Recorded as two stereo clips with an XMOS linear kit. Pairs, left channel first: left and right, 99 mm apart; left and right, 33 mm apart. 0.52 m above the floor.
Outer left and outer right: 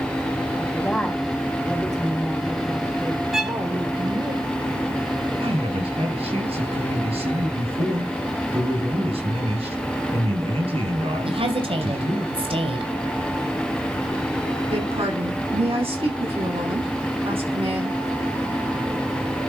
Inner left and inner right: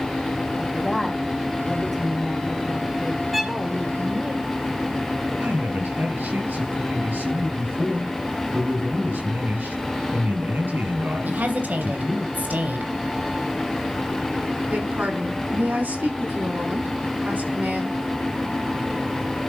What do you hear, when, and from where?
0.6 s a woman speaking: 15° left (ahead or behind), 3 m; by 4.3 s 50° right (ahead or behind), 2.5 m
3.3 s a violin: 5° right (ahead or behind), 1.5 m
5.4 s a man speaking: 80° right, 5.5 m
11.2 s a woman speaking: 70° right (ahead or behind), 2.5 m
14.7 s a woman speaking: 70° right (ahead or behind), 6 m